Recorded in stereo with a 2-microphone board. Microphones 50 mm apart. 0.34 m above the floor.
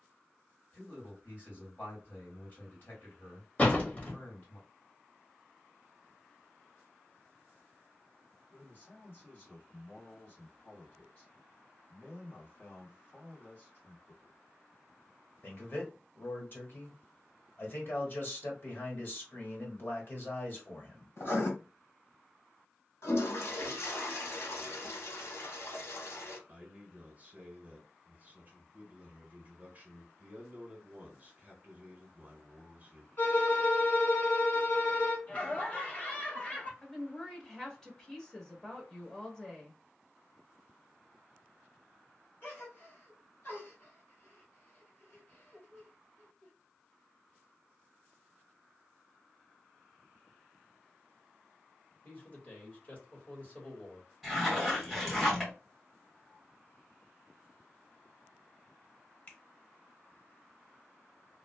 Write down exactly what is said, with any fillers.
Two little pieces of byplay in which I detected her confirmed my... But in the silences of morals and politics, men are found far less tranquility. Think of it, roared Turkey. I think I'll just step behind his screen and black his eyes for him. I need not say that with such a good letter of introduction, the unknown at once captivated my warm sleep. I've been worried half to pieces about you all day. These were the days just before the Civil War.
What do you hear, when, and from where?
0.7 s a man speaking: 40° left (ahead or behind), 2 m
3.6 s a door slam: 30° left (ahead or behind), 1.1 m
8.5 s a man speaking: 35° left (ahead or behind), 2.0 m
15.4 s a man speaking: 45° left (ahead or behind), 1.2 m
21.2 s writing: 50° left (ahead or behind), 1.6 m
23.0 s a toilet flushing: 65° left (ahead or behind), 0.8 m
26.5 s a man speaking: 30° right (ahead or behind), 1.4 m
33.2 s a violin: 35° left (ahead or behind), 1.6 m
35.3 s laughter: 25° left (ahead or behind), 1.3 m
36.8 s a woman speaking: 15° left (ahead or behind), 1.0 m
42.4 s a gasp: 45° left (ahead or behind), 2 m
52.0 s a man speaking: 35° left (ahead or behind), 1.4 m
54.2 s a zipper: 5° left (ahead or behind), 1.8 m
59.3 s a finger snap: 35° left (ahead or behind), 1.1 m